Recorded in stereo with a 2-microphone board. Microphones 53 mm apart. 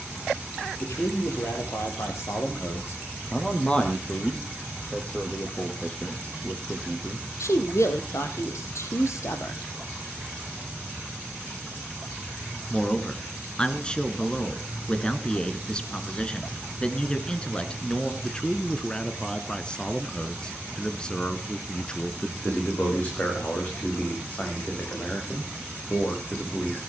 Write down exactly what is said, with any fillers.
Decision was ratified by solemn oath. Not on mine, Queen, said Sir Leopold Fisher, with dignity. She really thought he was too stubborn. Moreover, I will show below, without the aid of this proposition, that neither intellect nor... The treaty was ratified by solemn oaths and observed with mutual... Did he devote his spare hours to the Scientific American or to the belief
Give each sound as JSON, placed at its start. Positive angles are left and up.
{"t": 0.8, "sound": "a man speaking", "side_deg": 55, "distance_m": 5.0}
{"t": 3.3, "sound": "a man speaking", "side_deg": 20, "distance_m": 3.5}
{"t": 7.4, "sound": "a woman speaking", "side_deg": 70, "distance_m": 3.0}
{"t": 12.7, "sound": "a man speaking", "side_deg": 20, "distance_m": 1.6}
{"t": 18.2, "sound": "a man speaking", "side_deg": 20, "distance_m": 1.1}
{"t": 22.4, "sound": "a man speaking", "side_deg": 30, "distance_m": 7.0}